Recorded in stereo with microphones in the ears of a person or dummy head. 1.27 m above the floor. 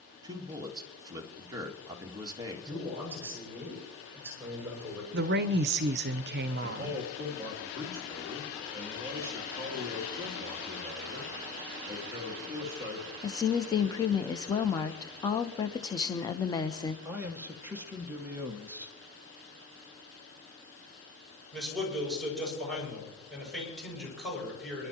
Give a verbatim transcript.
Two bullets flipped dirt up into his face. You want to see me? Exclaimed Uncle Ricky. The rainy season came on. As soon as the improvement is well marked, all repetition of the medicine. I am Sir Tristram de Lyonne. Miss Woodville stood just behind them, and a faint tinge of color appeared in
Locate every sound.
0.2 s a man speaking: 20° right (ahead or behind), 1.4 m
2.7 s a man speaking: 10° right (ahead or behind), 6 m
5.1 s a woman speaking: 50° right (ahead or behind), 0.7 m
6.6 s a man speaking: 10° right (ahead or behind), 2.5 m
13.2 s a woman speaking: 15° left (ahead or behind), 0.9 m
17.1 s a man speaking: 10° right (ahead or behind), 1.1 m
21.5 s a man speaking: 5° left (ahead or behind), 6 m